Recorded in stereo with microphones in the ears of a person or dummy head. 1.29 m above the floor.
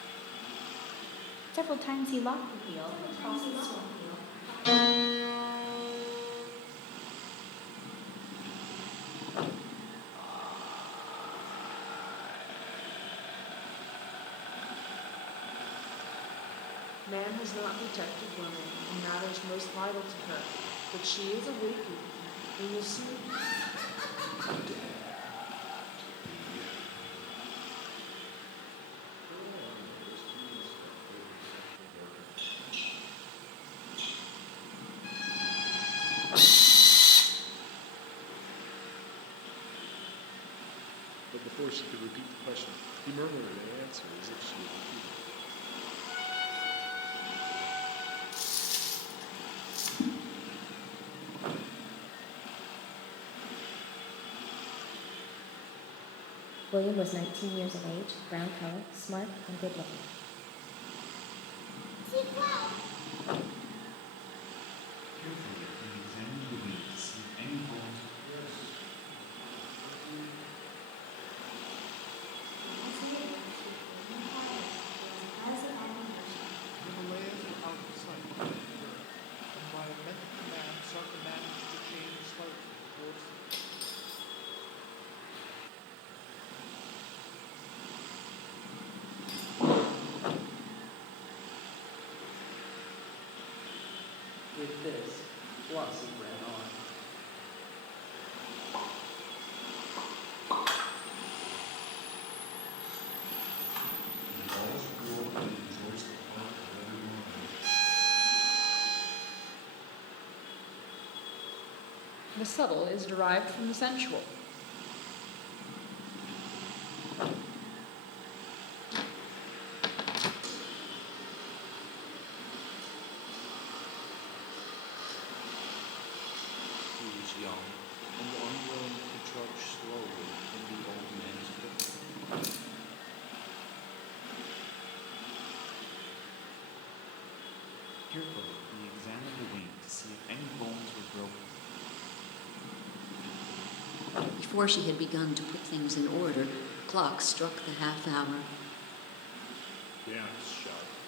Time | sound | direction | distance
1.5 | a woman speaking | 25° left (ahead or behind) | 0.7 m
2.9 | a woman speaking | 70° left (ahead or behind) | 5.5 m
4.7 | a piano | 35° left (ahead or behind) | 4.5 m
10.2 | a rattle | 15° left (ahead or behind) | 3.5 m
17.1 | a woman speaking | 25° left (ahead or behind) | 1.5 m
23.3 | laughter | 65° left (ahead or behind) | 3 m
24.7 | whispering | centre (ahead or behind) | 0.7 m
29.3 | a man speaking | 60° right (ahead or behind) | 0.9 m
32.4 | a squeak | 60° right (ahead or behind) | 3 m
35.0 | a violin | 70° left (ahead or behind) | 3.5 m
36.4 | a drill | 25° left (ahead or behind) | 1.1 m
41.3 | a man speaking | 55° right (ahead or behind) | 0.7 m
46.1 | a trumpet | 5° right (ahead or behind) | 5 m
48.3 | a dropped coin | 65° left (ahead or behind) | 1.5 m
50.0 | a whoosh | 50° left (ahead or behind) | 1.1 m
56.7 | a woman speaking | 15° left (ahead or behind) | 0.8 m
62.0 | a child speaking | 50° left (ahead or behind) | 1.6 m
65.2 | a man speaking | 90° left | 4.5 m
68.2 | a woman speaking | 75° right (ahead or behind) | 2.5 m
72.6 | a woman speaking | 85° right | 2 m
76.8 | a man speaking | 40° left (ahead or behind) | 1.0 m
83.5 | cutlery clinking | 25° left (ahead or behind) | 1.1 m
89.6 | a thud | 20° left (ahead or behind) | 3 m
94.5 | a woman speaking | centre (ahead or behind) | 1.8 m
98.7 | a pop | 20° left (ahead or behind) | 2.5 m
100.7 | a camera shutter | centre (ahead or behind) | 3 m
104.3 | a man speaking | 60° right (ahead or behind) | 3 m
107.6 | a violin | 65° right (ahead or behind) | 0.5 m
112.3 | a woman speaking | 45° left (ahead or behind) | 0.8 m
118.9 | a cupboard door | 20° left (ahead or behind) | 0.5 m
120.4 | a dropped coin | 15° right (ahead or behind) | 1.0 m
127.0 | a man speaking | 35° left (ahead or behind) | 0.9 m
131.8 | a camera shutter | 35° left (ahead or behind) | 1.2 m
138.1 | a man speaking | 35° left (ahead or behind) | 0.8 m
144.4 | a woman speaking | 65° left (ahead or behind) | 1.0 m
150.1 | a man speaking | 40° left (ahead or behind) | 0.7 m